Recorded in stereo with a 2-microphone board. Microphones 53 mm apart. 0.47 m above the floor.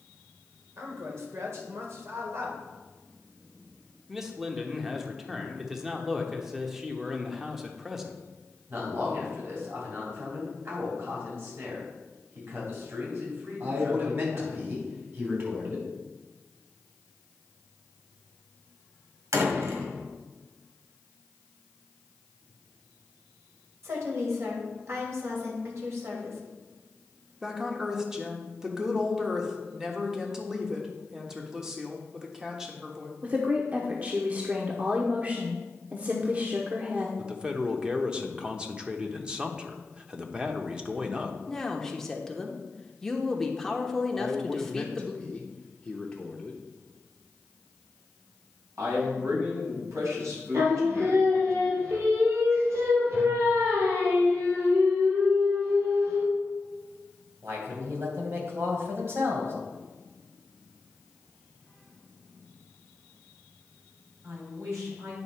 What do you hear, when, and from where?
0.8 s a man speaking: 55° right (ahead or behind), 2 m
4.1 s a man speaking: 5° right (ahead or behind), 1.0 m
8.7 s a man speaking: 55° right (ahead or behind), 4 m
13.6 s a man speaking: 50° right (ahead or behind), 3.5 m
19.3 s a door slam: 65° right (ahead or behind), 1.6 m
23.8 s a woman speaking: 55° right (ahead or behind), 2.5 m
27.4 s a woman speaking: 10° right (ahead or behind), 1.3 m
33.2 s a woman speaking: 25° right (ahead or behind), 0.9 m
37.2 s a man speaking: 15° right (ahead or behind), 0.9 m
41.5 s a woman speaking: 10° left (ahead or behind), 1.0 m
44.1 s a man speaking: 20° left (ahead or behind), 0.9 m
48.8 s a man speaking: 65° right (ahead or behind), 3 m
50.5 s singing: 65° right (ahead or behind), 3 m
57.4 s a man speaking: 50° right (ahead or behind), 2 m
64.2 s a woman speaking: 70° right (ahead or behind), 4 m